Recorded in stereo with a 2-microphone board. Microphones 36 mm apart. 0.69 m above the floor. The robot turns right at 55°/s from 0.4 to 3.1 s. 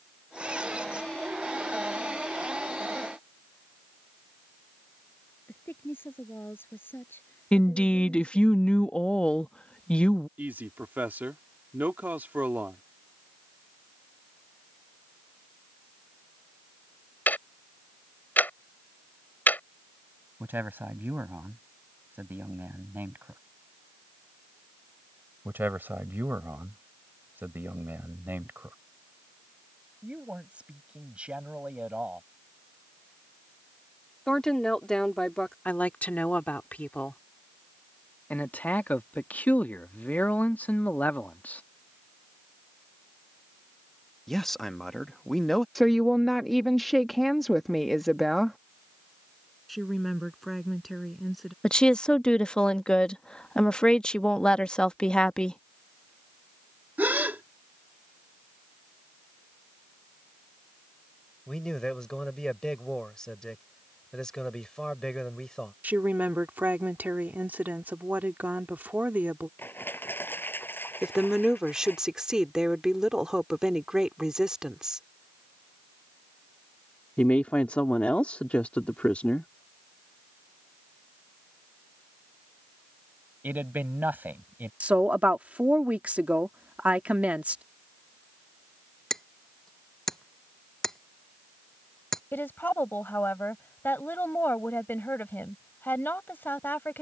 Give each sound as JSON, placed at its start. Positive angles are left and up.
{"t": 5.5, "sound": "a woman speaking", "side_deg": 80}
{"t": 7.5, "sound": "a woman speaking", "side_deg": 35}
{"t": 10.4, "sound": "a man speaking", "side_deg": -60}
{"t": 17.3, "sound": "ticking", "side_deg": 60}
{"t": 20.4, "sound": "a man speaking", "side_deg": -75}
{"t": 25.4, "sound": "a man speaking", "side_deg": -75}
{"t": 30.0, "sound": "a man speaking", "side_deg": -35}
{"t": 34.3, "sound": "a woman speaking", "side_deg": 20}
{"t": 35.6, "sound": "a woman speaking", "side_deg": 50}
{"t": 38.3, "sound": "a man speaking", "side_deg": 55}
{"t": 44.3, "sound": "a man speaking", "side_deg": 10}
{"t": 45.8, "sound": "a woman speaking", "side_deg": 5}
{"t": 49.7, "sound": "a woman speaking", "side_deg": 0}
{"t": 51.6, "sound": "a woman speaking", "side_deg": 30}
{"t": 57.0, "sound": "a gasp", "side_deg": -60}
{"t": 61.5, "sound": "a man speaking", "side_deg": 20}
{"t": 65.8, "sound": "a woman speaking", "side_deg": -55}
{"t": 69.6, "sound": "crushing", "side_deg": 80}
{"t": 71.0, "sound": "a woman speaking", "side_deg": -20}
{"t": 77.2, "sound": "a woman speaking", "side_deg": 45}
{"t": 83.4, "sound": "a man speaking", "side_deg": -65}
{"t": 84.8, "sound": "a woman speaking", "side_deg": -40}
{"t": 89.1, "sound": "hammering", "side_deg": 10}
{"t": 92.3, "sound": "a woman speaking", "side_deg": 75}